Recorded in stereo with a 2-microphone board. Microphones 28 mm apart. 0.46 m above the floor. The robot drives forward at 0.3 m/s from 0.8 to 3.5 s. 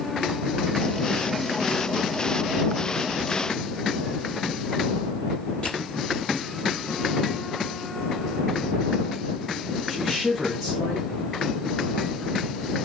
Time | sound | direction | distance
5.6 | crushing | 35° left (ahead or behind) | 1.5 m
9.9 | a woman speaking | 5° left (ahead or behind) | 2.5 m